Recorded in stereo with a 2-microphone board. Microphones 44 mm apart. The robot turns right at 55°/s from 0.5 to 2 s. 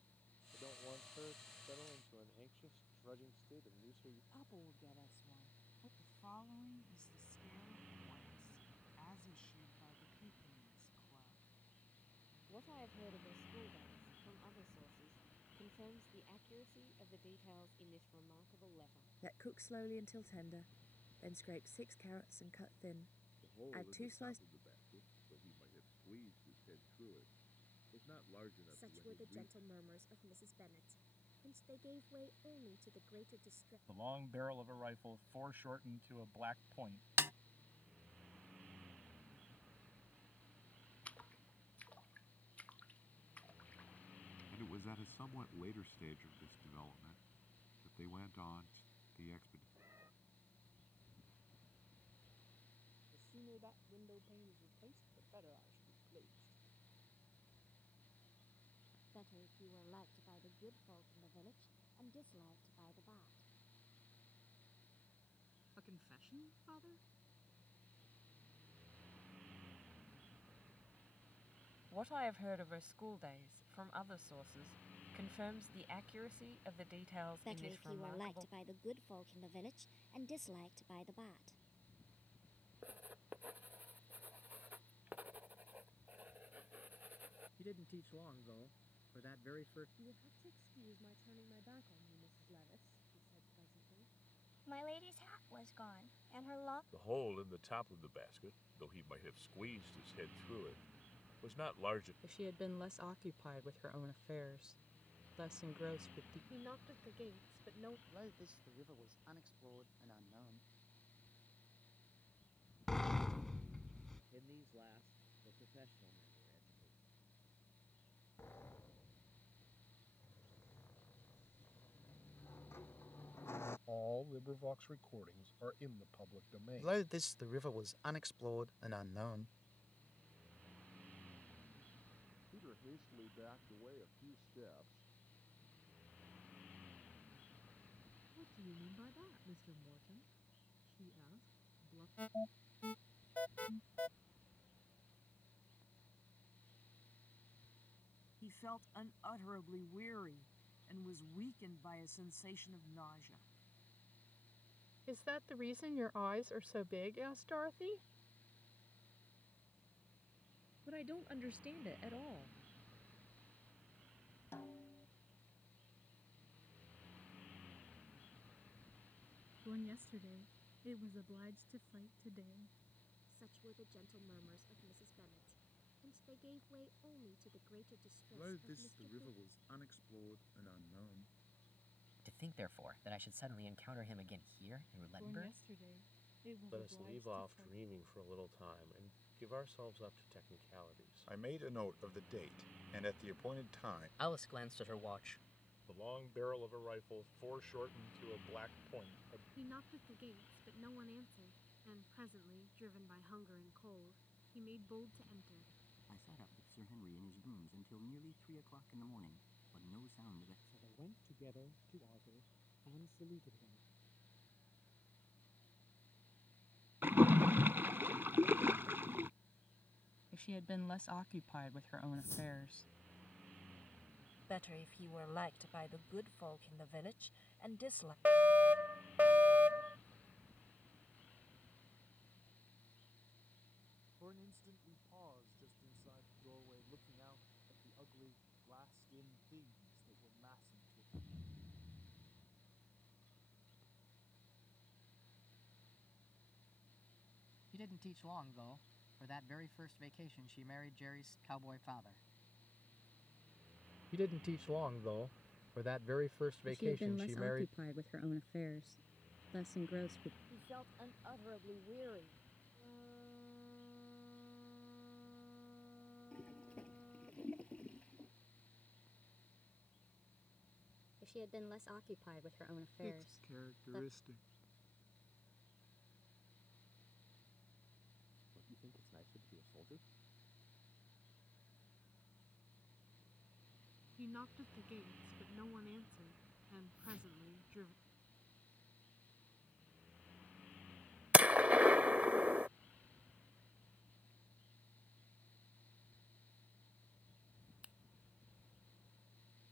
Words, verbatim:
I don't want her to settle into an anxious, drudging state of nursery. Apple will get us one. The following is the scale of points, as issued by the Pupils Club. What I have heard of their school days from other sources confirms the accuracy of the details in this remarkable letter. Let cook slowly until tender, then scrape six carrots and cut thin. The hole Add two slices of the basket, so he might have squeezed his head through it, was not large enough. Such were the gentle murmurs of Missus Bennet, and they gave way only to the greater distress. The long barrel of a rifle foreshortened to a black point. And it was at a somewhat later stage of this development that they went on to the expedition. The sooner that window pane is replaced, the better I shall be pleased. Better if you were liked by the good folk in the village and disliked by the bad. A confession, Father? What I have heard of her school days from other sources confirms the accuracy of the details Better in this if remarkable... you were liked by the good folk in the village and disliked by the bad. He didn't teach long ago. For that very first... You will have to excuse my turning my back on you, Missus Levis, he said pleasantly. My lady's hat was gone, and her long... The hole in the top of the basket, though he might have squeezed his head through it, was not large enough. If she had been less occupied with her own affairs, less engrossed with the... He knocked at the gates, but no... Below this, the river was unexplored and unknown. In these last, the professional men were educated. All LibriVox recordings are in the public domain. Below this, the river was unexplored and unknown. Peter hastily backed away a few steps. What do you mean by that, Mister Morton? She asked, bluffing. He felt unutterably weary and was weakened by a sensation of nausea. Is that the reason your eyes are so big? Asked Dorothy. But I don't understand it at all. Born yesterday, it was obliged to fight today. Such were the gentle murmurs of Missus Bennet, and they gave way only to the greater distress Below of this, Mister the river was unexplored and unknown. To think, therefore, that I should suddenly encounter him again here in Roulettenberg? Yesterday, it was Let us leave off fight. dreaming for a little time and give ourselves up to technicalities. I made a note of the date, and at the appointed time... Alice glanced at her watch. The long barrel of a rifle foreshortened to a black point. He knocked at the gates, but no one answered, and presently, driven by hunger and cold, he made bold to enter. I sat up with Sir Henry in his rooms until nearly three o'clock in the morning, but no sound of it. So they went together to Arthur and saluted him. If she had been less occupied with her own affairs. Better if he were liked by the good folk in the village and disliked. For an instant we paused just inside the doorway, looking out at the ugly, glassed-in things that were massing to it. He didn't teach long, though. For that very first vacation, she married Jerry's cowboy father. He didn't teach long, though. For that very first vacation, she, had been less she married... occupied with her own affairs, less engrossed with... He felt unutterably weary. If she had been less occupied with her own affairs... It's characteristic. Don't you think it's nicer to be a soldier? He knocked at the gates, but no one answered, and presently driven...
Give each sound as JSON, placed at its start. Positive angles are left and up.
{"t": 0.5, "sound": "a man speaking", "azimuth_deg": 95}
{"t": 4.3, "sound": "a woman speaking", "side_deg": 65}
{"t": 6.0, "sound": "a woman speaking", "side_deg": 20}
{"t": 12.5, "sound": "a woman speaking", "side_deg": 15}
{"t": 19.2, "sound": "a woman speaking", "side_deg": 80}
{"t": 23.4, "sound": "a man speaking", "side_deg": 35}
{"t": 28.7, "sound": "a woman speaking", "side_deg": -70}
{"t": 33.9, "sound": "a man speaking", "side_deg": -50}
{"t": 37.2, "sound": "a snare drum", "side_deg": -70}
{"t": 41.0, "sound": "a splash", "side_deg": 35}
{"t": 44.5, "sound": "a man speaking", "side_deg": 55}
{"t": 49.8, "sound": "a cat meowing", "side_deg": -80}
{"t": 53.1, "sound": "a woman speaking", "side_deg": -85}
{"t": 59.1, "sound": "a woman speaking", "side_deg": 30}
{"t": 65.8, "sound": "a woman speaking", "side_deg": -15}
{"t": 71.9, "sound": "a woman speaking", "side_deg": -25}
{"t": 77.5, "sound": "a woman speaking", "side_deg": 5}
{"t": 82.8, "sound": "writing", "side_deg": -40}
{"t": 87.6, "sound": "a man speaking", "side_deg": 55}
{"t": 90.0, "sound": "a woman speaking", "side_deg": -80}
{"t": 94.7, "sound": "a woman speaking", "side_deg": 20}
{"t": 96.9, "sound": "a man speaking", "side_deg": 5}
{"t": 102.2, "sound": "a woman speaking", "side_deg": -20}
{"t": 106.5, "sound": "a woman speaking", "side_deg": -20}
{"t": 108.1, "sound": "a man speaking", "side_deg": -25}
{"t": 112.9, "sound": "a sliding door", "side_deg": 10}
{"t": 114.3, "sound": "a man speaking", "side_deg": -70}
{"t": 118.4, "sound": "a sliding door", "side_deg": 70}
{"t": 123.9, "sound": "a man speaking", "side_deg": 30}
{"t": 126.8, "sound": "a man speaking", "side_deg": -5}
{"t": 132.5, "sound": "a man speaking", "side_deg": -15}
{"t": 138.3, "sound": "a woman speaking", "side_deg": -20}
{"t": 142.2, "sound": "an alarm", "side_deg": 40}
{"t": 148.4, "sound": "a woman speaking", "side_deg": 65}
{"t": 155.1, "sound": "a woman speaking", "side_deg": -35}
{"t": 160.9, "sound": "a woman speaking", "side_deg": -30}
{"t": 164.5, "sound": "a snare drum", "side_deg": 65}
{"t": 169.7, "sound": "a woman speaking", "side_deg": -50}
{"t": 173.3, "sound": "a woman speaking", "side_deg": -20}
{"t": 178.3, "sound": "a man speaking", "side_deg": 60}
{"t": 182.2, "sound": "a man speaking", "side_deg": -50}
{"t": 185.2, "sound": "a woman speaking", "side_deg": -45}
{"t": 186.7, "sound": "a man speaking", "side_deg": -25}
{"t": 191.3, "sound": "a man speaking", "side_deg": -20}
{"t": 194.2, "sound": "a man speaking", "side_deg": 20}
{"t": 195.9, "sound": "a man speaking", "side_deg": 20}
{"t": 199.6, "sound": "a woman speaking", "side_deg": -35}
{"t": 206.1, "sound": "a man speaking", "side_deg": 60}
{"t": 210.7, "sound": "a man speaking", "side_deg": 70}
{"t": 217.0, "sound": "a splash", "side_deg": -55}
{"t": 220.3, "sound": "a woman speaking", "side_deg": 30}
{"t": 222.2, "sound": "a whoosh", "side_deg": 65}
{"t": 224.5, "sound": "a woman speaking", "side_deg": 45}
{"t": 228.2, "sound": "a fire alarm", "side_deg": -45}
{"t": 234.2, "sound": "a man speaking", "side_deg": -85}
{"t": 241.1, "sound": "a thud", "side_deg": -25}
{"t": 247.7, "sound": "a man speaking", "side_deg": 15}
{"t": 254.1, "sound": "a man speaking", "side_deg": -20}
{"t": 256.7, "sound": "a woman speaking", "side_deg": 0}
{"t": 260.5, "sound": "a woman speaking", "side_deg": -40}
{"t": 262.7, "sound": "a flute", "side_deg": 25}
{"t": 266.3, "sound": "a toilet flushing", "side_deg": 30}
{"t": 271.2, "sound": "a woman speaking", "side_deg": -15}
{"t": 273.0, "sound": "a man speaking", "side_deg": 5}
{"t": 278.6, "sound": "a man speaking", "side_deg": -55}
{"t": 284.2, "sound": "a woman speaking", "side_deg": -25}
{"t": 286.9, "sound": "a whoosh", "side_deg": -25}
{"t": 291.3, "sound": "a gunshot", "side_deg": -30}
{"t": 297.8, "sound": "scissors", "side_deg": -30}